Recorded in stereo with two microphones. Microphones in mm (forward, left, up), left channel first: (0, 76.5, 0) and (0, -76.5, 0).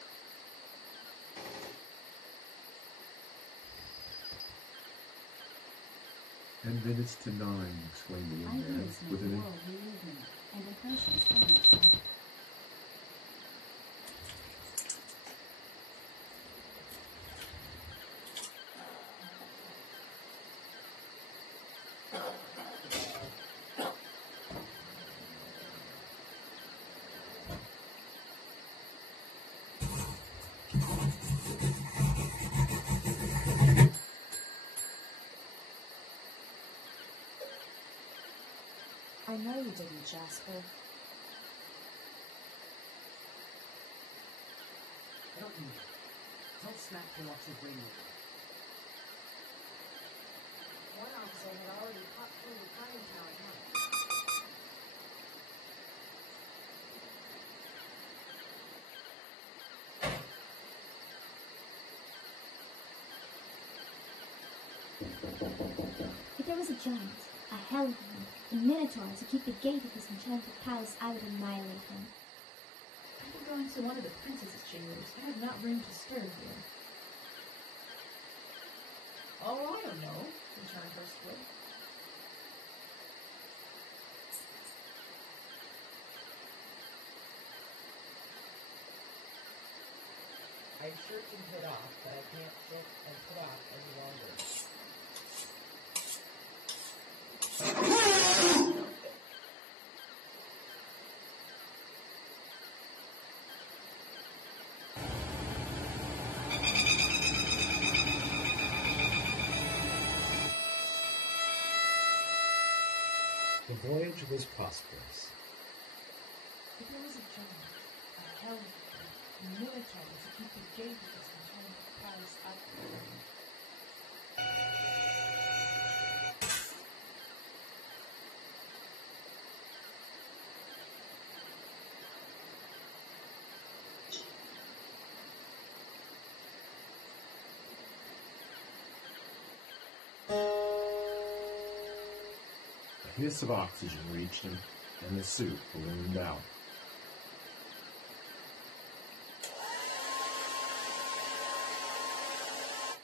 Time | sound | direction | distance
1.4 | a gunshot | 55° left (ahead or behind) | 1.3 m
3.6 | an alarm | 45° left (ahead or behind) | 2 m
6.6 | a man speaking | centre (ahead or behind) | 1.3 m
8.4 | a woman speaking | 25° left (ahead or behind) | 0.8 m
10.9 | an alarm | 60° left (ahead or behind) | 1.1 m
14.1 | crushing | 60° left (ahead or behind) | 1.9 m
18.8 | a cough | 15° left (ahead or behind) | 1.5 m
22.9 | a gunshot | 35° left (ahead or behind) | 1.2 m
24.5 | a sliding door | 40° left (ahead or behind) | 1.6 m
29.8 | writing | 65° left (ahead or behind) | 1.8 m
33.9 | a buzzer | 15° left (ahead or behind) | 1.1 m
37.4 | a cowbell | 65° left (ahead or behind) | 0.9 m
39.3 | a woman speaking | 25° right (ahead or behind) | 0.5 m
45.4 | a man speaking | 10° left (ahead or behind) | 1.3 m
50.9 | a woman speaking | 50° left (ahead or behind) | 1.8 m
53.7 | an alarm clock | 45° right (ahead or behind) | 0.6 m
60.0 | hammering | 65° left (ahead or behind) | 1.8 m
65.0 | knocking | 70° left (ahead or behind) | 0.7 m
66.4 | a woman speaking | centre (ahead or behind) | 1.4 m
73.2 | a woman speaking | 70° left (ahead or behind) | 1.3 m
79.4 | a woman speaking | 40° left (ahead or behind) | 1.4 m
84.3 | a dropped coin | centre (ahead or behind) | 0.7 m
90.8 | a woman speaking | 55° right (ahead or behind) | 0.6 m
94.4 | cutlery clinking | 35° right (ahead or behind) | 0.6 m
97.6 | a scream | 10° right (ahead or behind) | 0.5 m
99.0 | a cowbell | 15° right (ahead or behind) | 0.7 m
105.0 | a bird | 10° right (ahead or behind) | 0.7 m
109.5 | a violin | 50° left (ahead or behind) | 1.8 m
113.7 | a man speaking | 80° right | 0.5 m
116.8 | a woman speaking | 55° left (ahead or behind) | 1.9 m
122.7 | a drawer | 80° left | 1.2 m
124.4 | a violin | 60° right (ahead or behind) | 0.7 m
126.4 | breaking glass | 70° left (ahead or behind) | 1.3 m
134.1 | a cowbell | 45° left (ahead or behind) | 2.0 m
140.3 | a guitar | 50° left (ahead or behind) | 1.8 m
143.0 | a man speaking | 15° left (ahead or behind) | 0.6 m
149.4 | a hair dryer | 35° left (ahead or behind) | 1.0 m